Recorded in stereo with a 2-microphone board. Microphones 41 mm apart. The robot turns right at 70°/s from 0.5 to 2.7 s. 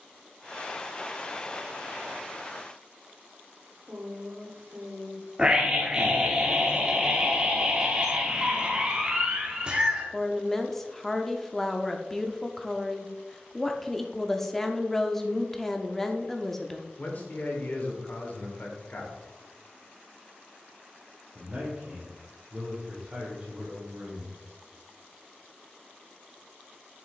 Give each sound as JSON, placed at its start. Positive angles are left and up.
{"t": 3.6, "sound": "a woman speaking", "side_deg": -50, "distance_m": 1.6}
{"t": 5.4, "sound": "a scream", "side_deg": -25, "distance_m": 0.9}
{"t": 10.1, "sound": "a woman speaking", "side_deg": 5, "distance_m": 0.6}
{"t": 17.0, "sound": "a man speaking", "side_deg": 40, "distance_m": 1.7}
{"t": 21.4, "sound": "a man speaking", "side_deg": -30, "distance_m": 1.7}